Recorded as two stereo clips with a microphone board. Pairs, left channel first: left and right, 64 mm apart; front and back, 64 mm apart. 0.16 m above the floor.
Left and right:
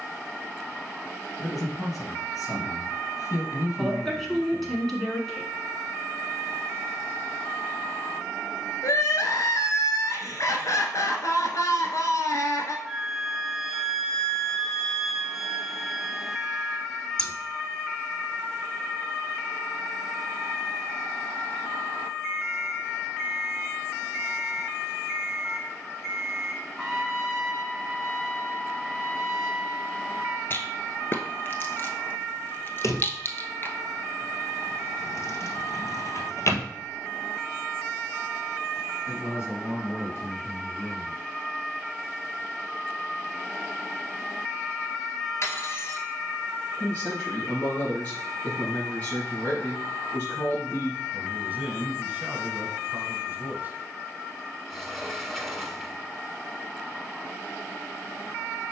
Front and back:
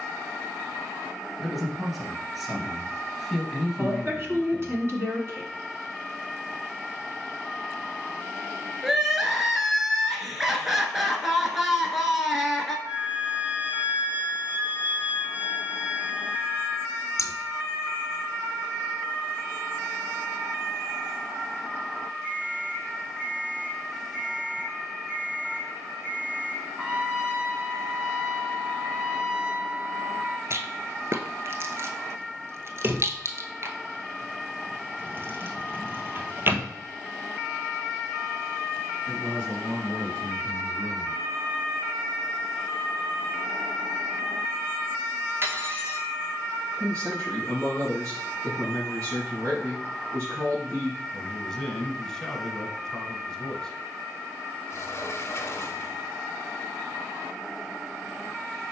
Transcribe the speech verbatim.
But it was impossible, somehow, to feel anything. I'll effectually attend to their case. It was a long way to regain the room. tenth century, among others, if my memory serves me rightly, was called the... When he was in, he shouted at the top of his voice.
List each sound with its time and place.
1.4 s a man speaking: 90° left, 2 m
3.8 s a woman speaking: straight behind, 2.0 m
8.8 s crying: 95° left, 1.1 m
12.9 s a flute: 165° right, 0.7 m
17.2 s scissors: 20° left, 0.8 m
22.2 s an alarm clock: 135° left, 3 m
26.8 s a trumpet: 150° left, 1.2 m
30.5 s a rattle: 140° left, 0.8 m
32.8 s a drawer: 130° left, 1.3 m
39.1 s a man speaking: 85° left, 2 m
45.4 s cutlery clinking: 130° left, 1.5 m
46.8 s a man speaking: 155° left, 3.5 m
51.1 s a man speaking: 70° right, 1.2 m
54.7 s a sliding door: straight ahead, 1.1 m